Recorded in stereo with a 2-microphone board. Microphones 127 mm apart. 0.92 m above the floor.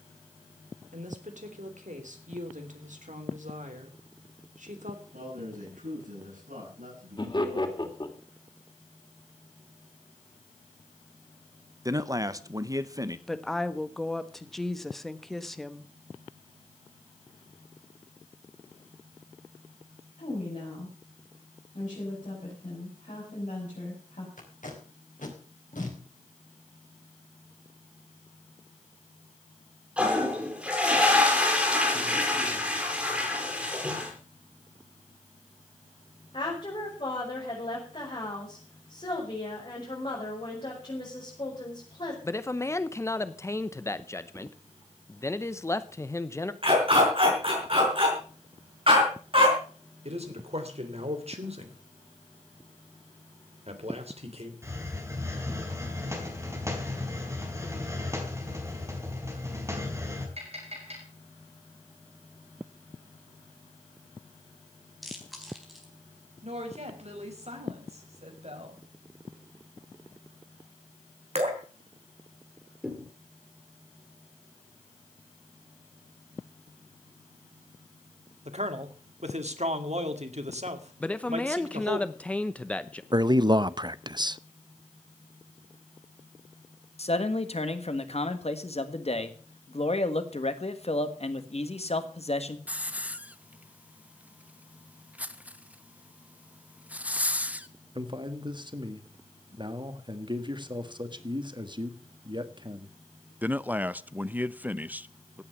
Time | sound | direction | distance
0.9 | a woman speaking | 70° right (ahead or behind) | 3.5 m
5.1 | a man speaking | 85° right | 8.5 m
7.2 | laughter | 35° left (ahead or behind) | 3 m
11.8 | a man speaking | 25° right (ahead or behind) | 1.0 m
13.3 | a woman speaking | centre (ahead or behind) | 1.2 m
20.2 | a woman speaking | 65° left (ahead or behind) | 6 m
24.4 | tape being pulled | 75° left (ahead or behind) | 4 m
30.0 | a toilet flushing | 10° right (ahead or behind) | 6 m
36.3 | a woman speaking | 40° left (ahead or behind) | 5.5 m
42.2 | a man speaking | 20° left (ahead or behind) | 0.8 m
46.6 | a dog barking | 45° right (ahead or behind) | 5.5 m
50.0 | a man speaking | 50° right (ahead or behind) | 3 m
54.6 | a hiss | 20° right (ahead or behind) | 4 m
60.4 | tapping | 50° right (ahead or behind) | 10 m
65.0 | chewing | centre (ahead or behind) | 4 m
66.4 | a woman speaking | 55° right (ahead or behind) | 4.5 m
71.3 | dripping | 50° right (ahead or behind) | 3.5 m
72.8 | a thud | 5° right (ahead or behind) | 5.5 m
78.5 | a man speaking | 55° right (ahead or behind) | 2.0 m
81.0 | a man speaking | 10° left (ahead or behind) | 0.8 m
83.1 | a man speaking | 35° right (ahead or behind) | 0.6 m
87.0 | a man speaking | 50° left (ahead or behind) | 1.6 m
92.7 | a hiss | 10° right (ahead or behind) | 0.9 m
98.0 | a man speaking | 35° right (ahead or behind) | 1.5 m
103.4 | a man speaking | 15° right (ahead or behind) | 0.6 m